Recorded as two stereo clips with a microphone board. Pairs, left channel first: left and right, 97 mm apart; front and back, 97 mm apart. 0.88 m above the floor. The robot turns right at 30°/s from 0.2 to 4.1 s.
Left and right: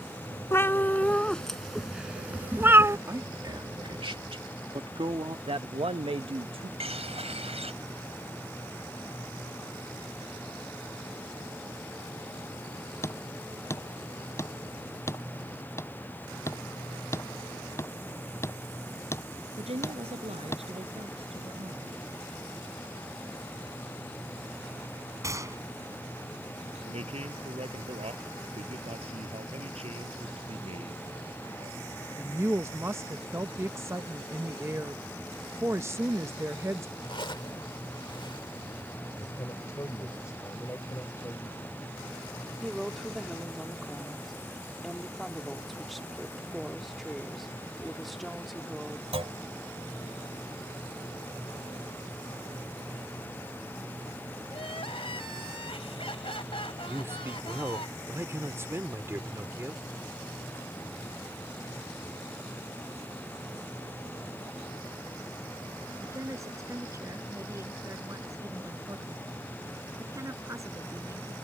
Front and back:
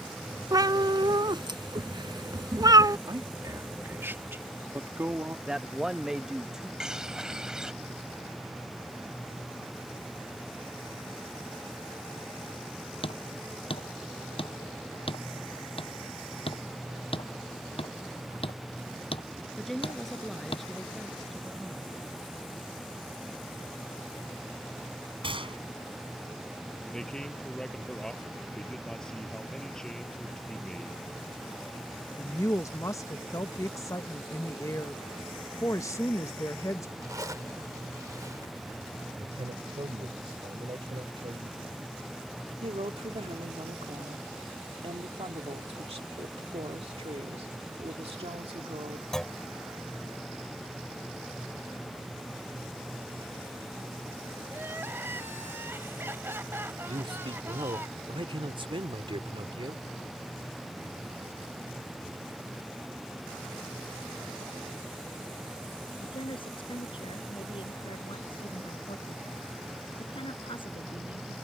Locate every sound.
0.5 s a cat meowing: 145° left; by 3.0 s 140° right
3.1 s a man speaking: 145° right; by 5.4 s 115° right
5.5 s a man speaking: 95° right
6.8 s a bird: 95° right
13.0 s hammering: 25° left
19.6 s a woman speaking: 90° right
25.2 s a gunshot: 150° right
26.8 s a man speaking: 85° right
32.2 s a woman speaking: 40° right
37.0 s a zipper: 125° left
39.2 s a man speaking: 150° left
42.6 s a woman speaking: straight behind
49.1 s a clunk: 85° right
54.5 s crying: 115° left
56.9 s a man speaking: 155° right
66.0 s a woman speaking: 30° right